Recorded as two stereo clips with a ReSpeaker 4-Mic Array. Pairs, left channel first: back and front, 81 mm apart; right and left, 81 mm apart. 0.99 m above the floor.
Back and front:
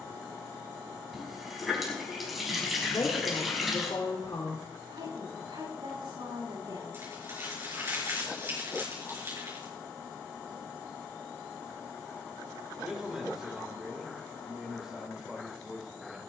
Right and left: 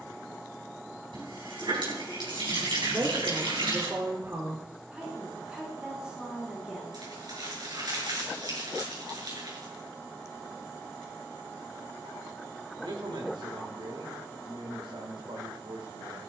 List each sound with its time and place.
1.1 s a running tap: 90° left, 5.5 m
2.9 s a woman speaking: 145° left, 2.5 m
4.9 s a woman speaking: 15° left, 8.5 m
6.9 s crumpling: 60° left, 6 m
12.8 s a man speaking: 85° left, 4.5 m